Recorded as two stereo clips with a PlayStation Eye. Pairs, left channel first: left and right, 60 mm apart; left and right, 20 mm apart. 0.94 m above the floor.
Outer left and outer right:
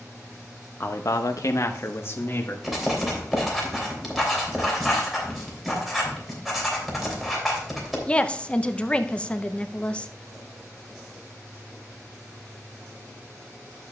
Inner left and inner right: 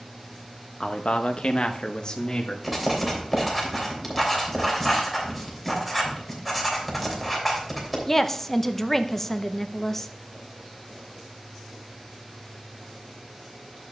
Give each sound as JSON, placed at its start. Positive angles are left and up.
{"t": 0.8, "sound": "a man speaking", "side_deg": 40, "distance_m": 0.7}
{"t": 2.6, "sound": "writing", "side_deg": 0, "distance_m": 3.0}
{"t": 8.1, "sound": "a woman speaking", "side_deg": 20, "distance_m": 0.5}